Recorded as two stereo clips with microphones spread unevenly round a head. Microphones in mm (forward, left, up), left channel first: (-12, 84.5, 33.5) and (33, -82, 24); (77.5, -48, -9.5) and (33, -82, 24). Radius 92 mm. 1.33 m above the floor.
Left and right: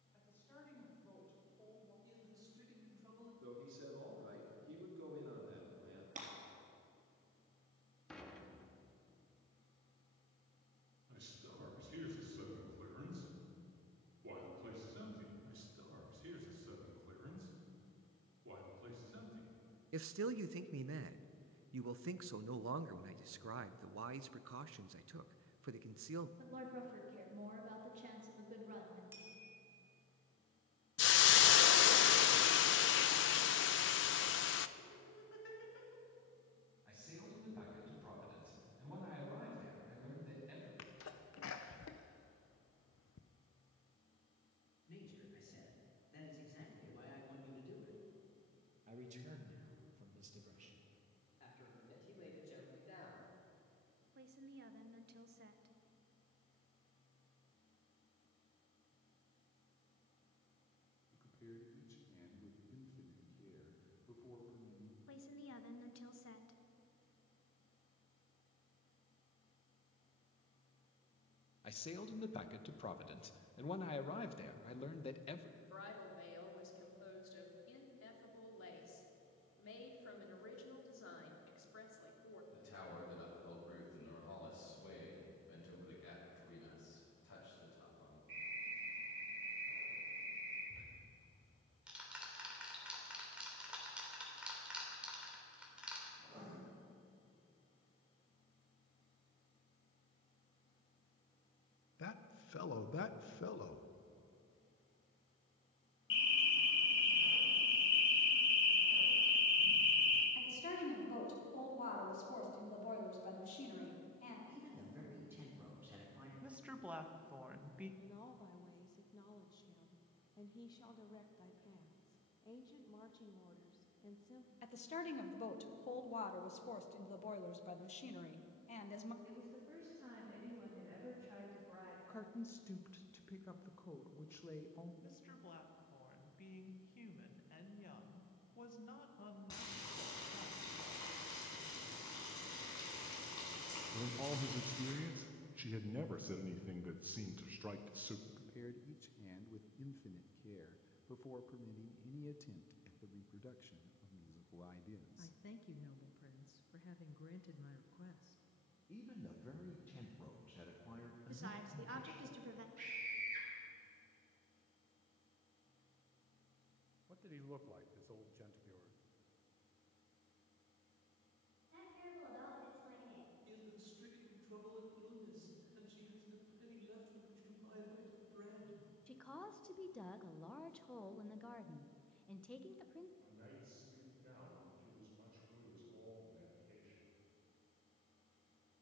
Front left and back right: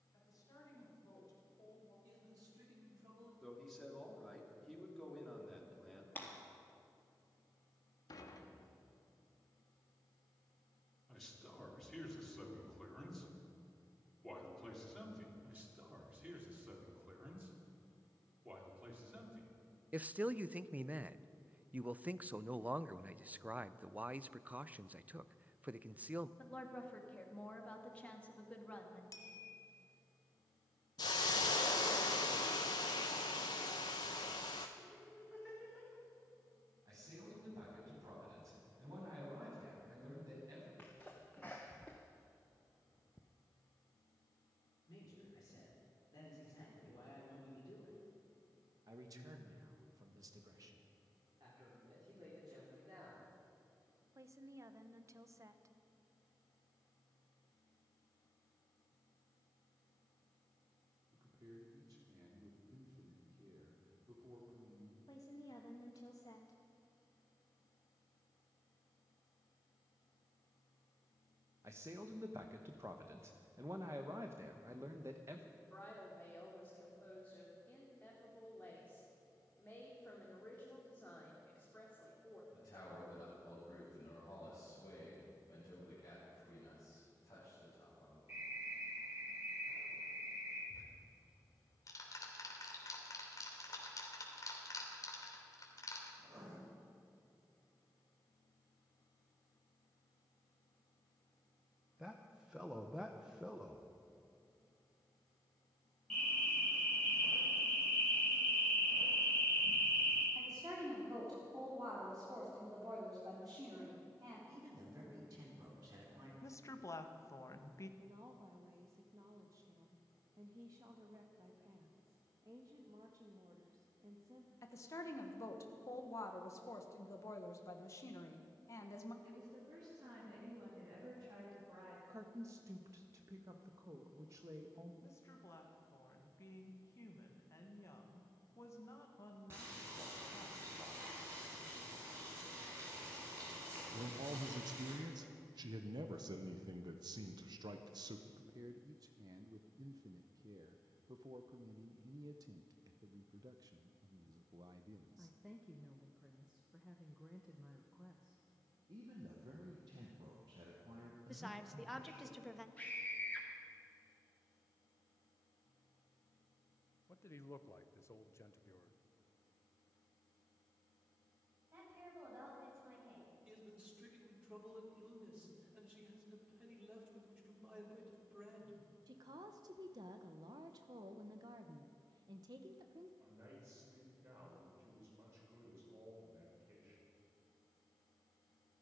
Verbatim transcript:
So he said all right, he would go in on that plan. My stars, here's a sudden clearance. Why, the place is empty. My stars, here's a sudden clearance. Why, the place is empty. If still you think me mad, you will think so no longer when I describe the wise precautions I took for the concealed. But Lord Rufford cared more about the chance of a good run than... I sailed with the packet to Providence, and when I arrived there, I learned that every... Major, I said, that is exactly why I'm going to do it. I return now from this digression. After a bit, he laid it gently down. Place in the oven until set. Prepare each can with infinite care before bringing... Place in the oven until set. I sailed in the packet to Providence, and when I arrived there, I learned that every... Bridal veil was composed of ineffable lace, made from an original design expressly for... The tower got a little roof, and Norhalis swayed, bent over the gap between us, touched the top bunk. That fellow, that fellow. At the starting of a boat, old water is forced into the boilers by the machinery, and even the very tent ropes had acquired... Mister Blackthorne, be... In all thy ways acknowledge him, and he shall direct thy paths. Ancient marching orders, and simple... At the starting of the boat, cold water was forced into the boilers by the machinery, and as... It was the first time anyone had ever tried to bribe... Carton stooped to pick up the coat which lay on... Mister Blackthorne, being human and young, was not one that... In all his experience, she had never said anything that seemed to strike so... He prepared each hand with infinite care before permitting any attempt at the reproduction of musical ideas. I thank you, noble prince, for having granted my request. Even the very tent ropes had acquired... Besides, the object is to prevent... What did he look like, this old gent of yours? That parable about fits my case. He has been stricken with trouble and illness, and she hasn't a penny left with which to buy a bite of bread. She caused to be dug a large hole in the garden, and taking the prince... A night's sleep now would do as much good as all the medication.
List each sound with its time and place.
0.1 s a woman speaking: 30° left, 5 m
2.0 s a man speaking: 145° right, 4 m
3.4 s a man speaking: 55° right, 2.5 m
6.2 s breaking glass: 30° right, 4 m
8.1 s dishes clattering: 20° left, 1.5 m
11.1 s a man speaking: 50° right, 4 m
15.4 s a man speaking: 85° right, 3 m
19.9 s a man speaking: 75° right, 0.6 m
26.4 s a woman speaking: 30° right, 2.5 m
29.1 s a bell: straight ahead, 1.6 m
31.0 s a hiss: 100° left, 0.5 m
34.8 s laughter: 130° left, 4 m
36.9 s a man speaking: 155° right, 8 m
40.8 s a sneeze: 115° left, 0.7 m
44.9 s a man speaking: 75° left, 4.5 m
48.9 s a man speaking: 125° right, 1.9 m
51.4 s a man speaking: 160° left, 4 m
54.1 s a woman speaking: 105° right, 1.0 m
61.1 s a man speaking: straight behind, 2.5 m
65.1 s a woman speaking: 95° left, 1.2 m
71.6 s a man speaking: 165° left, 0.8 m
75.6 s a woman speaking: 120° left, 2.5 m
82.5 s a man speaking: 85° left, 8 m
88.3 s an alarm: 110° right, 8 m
90.7 s ticking: 10° left, 3 m
96.2 s writing: 140° right, 7 m
102.0 s a man speaking: 125° left, 0.8 m
106.1 s an alarm: 110° left, 3 m
110.3 s a woman speaking: 155° left, 3.5 m
114.5 s a man speaking: 155° right, 4.5 m
116.4 s a woman speaking: 10° left, 1.3 m
118.0 s a woman speaking: 175° left, 1.3 m
124.6 s a woman speaking: 55° left, 1.2 m
129.2 s a woman speaking: 150° right, 2.5 m
132.1 s a woman speaking: 175° right, 1.0 m
135.0 s a woman speaking: 65° left, 1.6 m
139.5 s boiling: 175° left, 3.5 m
143.9 s a man speaking: 155° right, 0.9 m
148.3 s a man speaking: straight behind, 0.6 m
155.2 s a woman speaking: 140° left, 0.7 m
158.9 s a man speaking: 175° right, 1.1 m
161.3 s a woman speaking: 60° right, 1.3 m
162.8 s a scream: 35° right, 2.5 m
167.1 s a man speaking: 5° left, 0.8 m
171.7 s a woman speaking: 110° right, 7 m
173.4 s a man speaking: 80° right, 4.5 m
179.1 s a woman speaking: 170° right, 0.8 m
183.2 s a man speaking: 115° right, 6.5 m